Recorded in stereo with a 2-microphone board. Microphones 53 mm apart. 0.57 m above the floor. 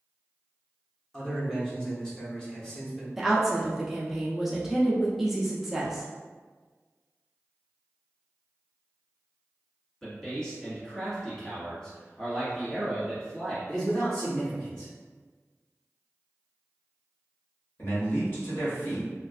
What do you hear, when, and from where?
1.1 s a man speaking: 10° left (ahead or behind), 1.1 m
3.2 s a woman speaking: 5° right (ahead or behind), 0.6 m
10.0 s a man speaking: 10° left (ahead or behind), 1.4 m
13.7 s a man speaking: 10° left (ahead or behind), 1.9 m
17.8 s a man speaking: 50° left (ahead or behind), 1.7 m